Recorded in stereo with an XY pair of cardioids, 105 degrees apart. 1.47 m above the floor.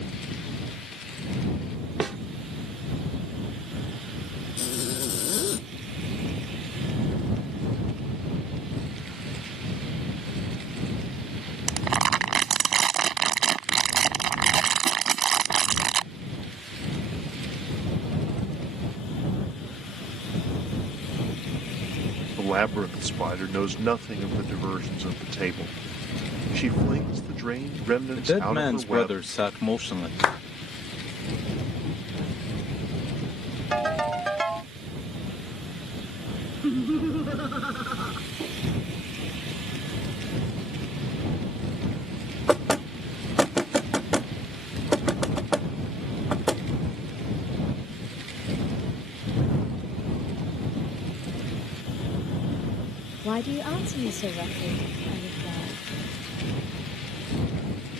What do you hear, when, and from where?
2.0 s a snare drum: 35° right
4.6 s a zipper: 65° left
11.7 s crumpling: 60° right
22.4 s a man speaking: 45° right
28.2 s a man speaking: 35° left
30.2 s a clap: 40° left
33.7 s a ringtone: 20° right
36.6 s laughter: 10° right
42.5 s knocking: 5° right
53.2 s a woman speaking: 50° left